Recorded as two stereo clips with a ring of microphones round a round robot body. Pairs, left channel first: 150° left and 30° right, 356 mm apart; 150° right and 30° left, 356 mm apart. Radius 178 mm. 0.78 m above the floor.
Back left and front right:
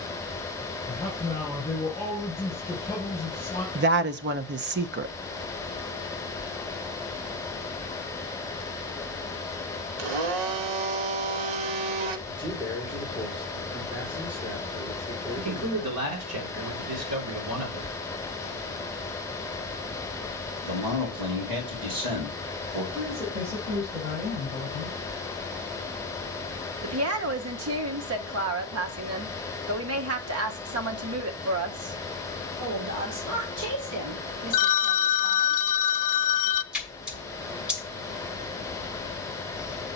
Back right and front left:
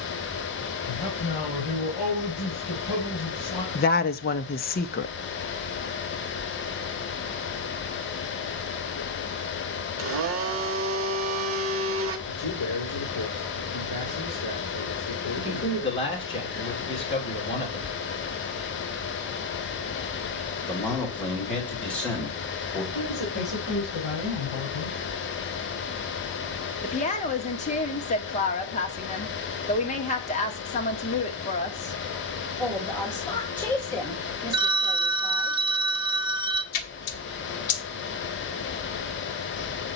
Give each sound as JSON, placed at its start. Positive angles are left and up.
{"t": 0.9, "sound": "a man speaking", "azimuth_deg": -125, "distance_m": 4.0}
{"t": 3.8, "sound": "a woman speaking", "azimuth_deg": -90, "distance_m": 0.7}
{"t": 10.0, "sound": "a blender", "azimuth_deg": -25, "distance_m": 1.0}
{"t": 12.3, "sound": "a man speaking", "azimuth_deg": -105, "distance_m": 2.5}
{"t": 15.4, "sound": "a man speaking", "azimuth_deg": -75, "distance_m": 3.0}
{"t": 20.6, "sound": "a man speaking", "azimuth_deg": -65, "distance_m": 3.0}
{"t": 22.9, "sound": "a woman speaking", "azimuth_deg": -105, "distance_m": 5.5}
{"t": 26.8, "sound": "a woman speaking", "azimuth_deg": -80, "distance_m": 1.5}
{"t": 32.6, "sound": "a woman speaking", "azimuth_deg": -70, "distance_m": 3.0}
{"t": 34.5, "sound": "a phone ringing", "azimuth_deg": 110, "distance_m": 0.6}
{"t": 36.7, "sound": "a splash", "azimuth_deg": -115, "distance_m": 1.4}